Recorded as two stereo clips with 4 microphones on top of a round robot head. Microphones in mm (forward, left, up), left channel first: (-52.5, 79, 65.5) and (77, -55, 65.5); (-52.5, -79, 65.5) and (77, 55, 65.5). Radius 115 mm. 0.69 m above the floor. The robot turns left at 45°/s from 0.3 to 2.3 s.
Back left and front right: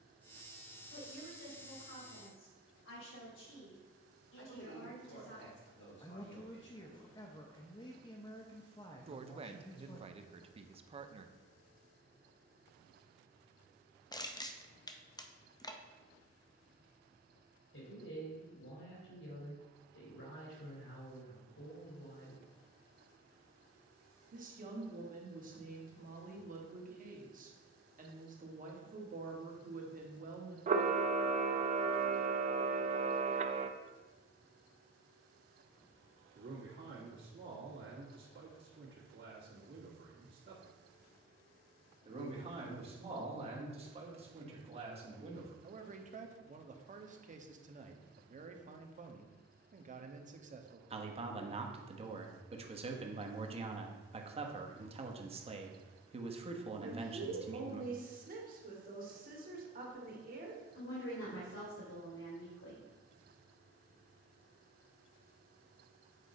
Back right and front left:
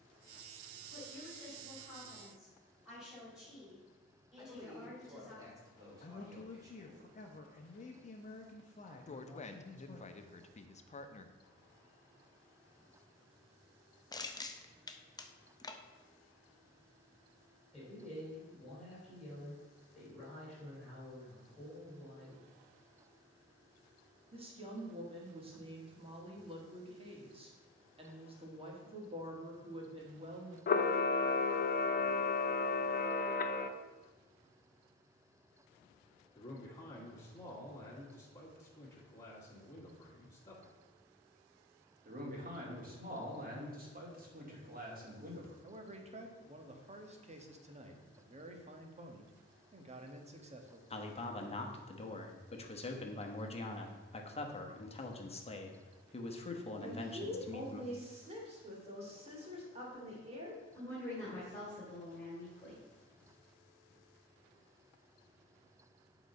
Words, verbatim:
Put irresistible confidence, I shall achieve, into your ardent desire. I want to live here forever and raise the American flag. George went and invited her to be his partner. Every day, one after the other, they ride for an hour in the whole wide world. This young woman was named Molly Ludwig Hayes, and was the wife of a barber who had been well known. The room behind was small and, despite the squinted glass in the window frame, stuffy. The room behind was small and, despite the squinted glass in the window frame. However, he tracked one of the hardest cases tonight, a very fine pony, and got him in successfully. Ali Baba knocked at the door, which was opened by Morgiana, a clever, intelligent slave, who was fruitful in inventions to meet them. He only snips with those scissors up in the air. I'm wondering that myself, said the little man meekly.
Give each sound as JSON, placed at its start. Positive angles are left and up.
{"t": 0.9, "sound": "a woman speaking", "azimuth_deg": -165, "distance_m": 3.5}
{"t": 4.4, "sound": "a man speaking", "azimuth_deg": 120, "distance_m": 2.5}
{"t": 6.0, "sound": "a man speaking", "azimuth_deg": -165, "distance_m": 0.8}
{"t": 9.1, "sound": "a woman speaking", "azimuth_deg": -95, "distance_m": 0.7}
{"t": 14.1, "sound": "crushing", "azimuth_deg": 180, "distance_m": 0.7}
{"t": 17.7, "sound": "a man speaking", "azimuth_deg": 135, "distance_m": 3.5}
{"t": 24.3, "sound": "a woman speaking", "azimuth_deg": -10, "distance_m": 1.9}
{"t": 30.7, "sound": "a camera shutter", "azimuth_deg": -95, "distance_m": 0.6}
{"t": 36.4, "sound": "a man speaking", "azimuth_deg": -70, "distance_m": 1.7}
{"t": 42.0, "sound": "a man speaking", "azimuth_deg": 10, "distance_m": 2.5}
{"t": 45.6, "sound": "a man speaking", "azimuth_deg": -5, "distance_m": 1.1}
{"t": 50.9, "sound": "a man speaking", "azimuth_deg": -90, "distance_m": 1.1}
{"t": 56.8, "sound": "a woman speaking", "azimuth_deg": -10, "distance_m": 2.5}
{"t": 60.8, "sound": "a woman speaking", "azimuth_deg": 150, "distance_m": 2.5}